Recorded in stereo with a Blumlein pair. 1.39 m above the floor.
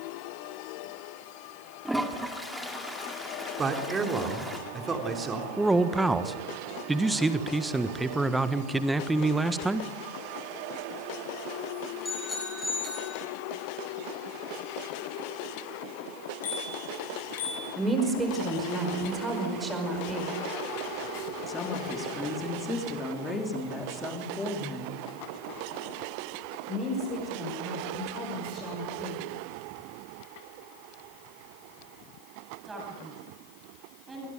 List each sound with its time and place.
1.9 s a toilet flushing: 5° right, 2 m
3.6 s a man speaking: 15° right, 3.5 m
5.6 s a man speaking: 5° right, 1.4 m
12.1 s a bicycle bell: 5° left, 8 m
16.4 s a bicycle bell: 60° left, 8.5 m
17.8 s a woman speaking: 10° right, 5 m
21.5 s a woman speaking: 15° left, 3.5 m
26.7 s a woman speaking: 30° left, 7 m
32.6 s a man speaking: 15° right, 9 m